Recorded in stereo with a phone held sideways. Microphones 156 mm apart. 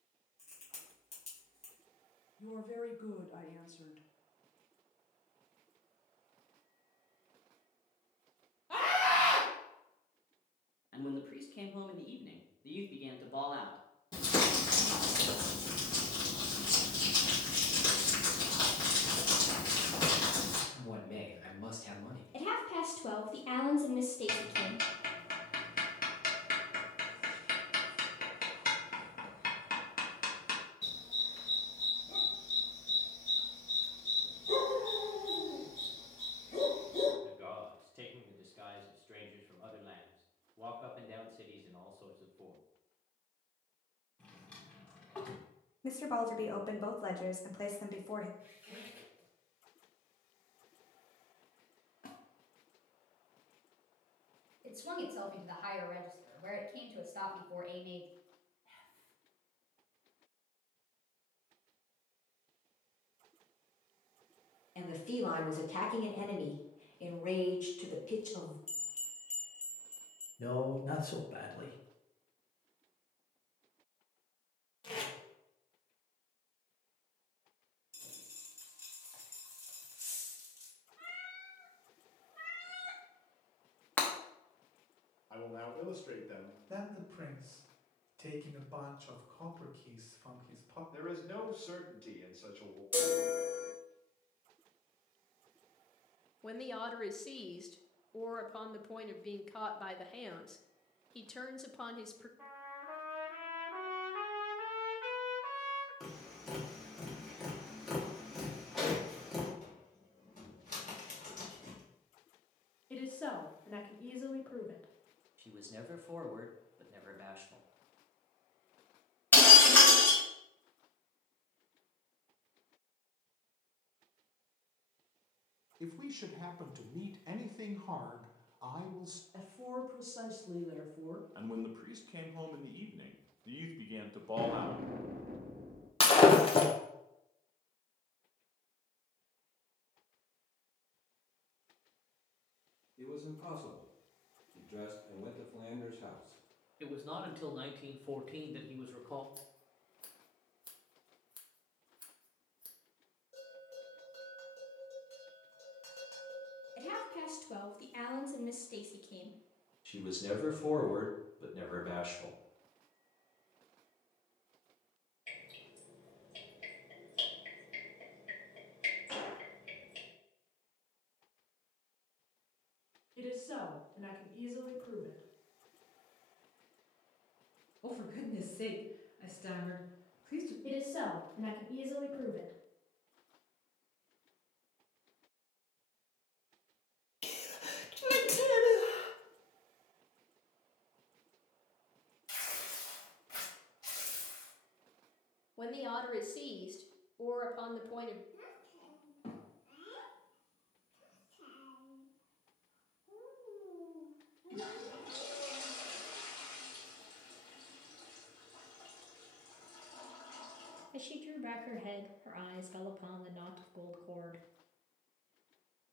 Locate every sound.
0.4 s a crack: 45° left (ahead or behind), 1.8 m
2.4 s a woman speaking: 50° left (ahead or behind), 0.8 m
8.7 s a scream: 5° left (ahead or behind), 0.9 m
10.9 s a man speaking: 70° left (ahead or behind), 1.0 m
14.1 s crumpling: 30° left (ahead or behind), 2 m
20.7 s a man speaking: 70° left (ahead or behind), 1.7 m
22.3 s a woman speaking: 40° left (ahead or behind), 0.5 m
24.3 s ticking: 65° left (ahead or behind), 0.9 m
30.8 s a dog barking: 45° left (ahead or behind), 2 m
37.2 s a man speaking: 15° right (ahead or behind), 0.8 m
44.2 s a drawer: 10° left (ahead or behind), 1.3 m
45.8 s a woman speaking: 25° left (ahead or behind), 0.8 m
48.4 s a squeak: 10° right (ahead or behind), 1.0 m
52.0 s a splash: 65° left (ahead or behind), 0.6 m
54.6 s a woman speaking: 75° right (ahead or behind), 1.1 m
58.6 s whispering: 35° left (ahead or behind), 0.7 m
64.8 s a woman speaking: 55° left (ahead or behind), 1.4 m
68.7 s a bell: 50° left (ahead or behind), 0.5 m
70.4 s a man speaking: 70° left (ahead or behind), 0.9 m
74.8 s tape being pulled: 30° left (ahead or behind), 1.0 m
77.9 s a dropped coin: 20° right (ahead or behind), 1.4 m
81.0 s a cat meowing: 10° left (ahead or behind), 1.2 m
84.0 s breaking glass: 10° left (ahead or behind), 0.9 m
85.3 s a man speaking: 25° left (ahead or behind), 1.4 m
86.7 s a man speaking: 15° right (ahead or behind), 1.6 m
90.9 s a man speaking: 10° left (ahead or behind), 1.9 m
92.9 s a chime: 10° right (ahead or behind), 0.8 m
96.4 s a woman speaking: 5° left (ahead or behind), 0.5 m
102.4 s a trumpet: 10° right (ahead or behind), 1.6 m
106.0 s tapping: centre (ahead or behind), 1.6 m
109.6 s a cupboard door: 50° left (ahead or behind), 2.0 m
112.9 s a woman speaking: 10° left (ahead or behind), 0.8 m
115.4 s a man speaking: 15° right (ahead or behind), 0.7 m
119.3 s breaking glass: 15° left (ahead or behind), 1.2 m
125.8 s a woman speaking: 25° right (ahead or behind), 0.6 m
129.3 s a woman speaking: 20° right (ahead or behind), 0.7 m
131.3 s a man speaking: 25° right (ahead or behind), 0.6 m
134.4 s an explosion: 75° right (ahead or behind), 0.6 m
136.0 s breaking glass: 35° left (ahead or behind), 0.7 m
143.0 s a man speaking: 35° left (ahead or behind), 1.8 m
146.8 s a man speaking: 10° right (ahead or behind), 1.0 m
149.3 s scissors: 30° right (ahead or behind), 0.8 m
153.3 s a bell: 40° left (ahead or behind), 1.5 m
156.8 s a woman speaking: 70° left (ahead or behind), 0.8 m
159.8 s a man speaking: 35° left (ahead or behind), 1.2 m
165.3 s dripping: 50° left (ahead or behind), 2 m
169.1 s a gunshot: 5° left (ahead or behind), 1.5 m
173.2 s a woman speaking: 35° left (ahead or behind), 1.7 m
177.8 s a woman speaking: 65° left (ahead or behind), 1.2 m
180.6 s a woman speaking: 20° left (ahead or behind), 1.7 m
187.2 s a sneeze: 45° left (ahead or behind), 0.5 m
192.3 s tearing paper: 25° left (ahead or behind), 1.6 m
195.6 s a woman speaking: 30° left (ahead or behind), 0.7 m
198.3 s a child speaking: 40° left (ahead or behind), 1.1 m
204.5 s a toilet flushing: 30° left (ahead or behind), 1.6 m
210.9 s a woman speaking: 55° right (ahead or behind), 0.6 m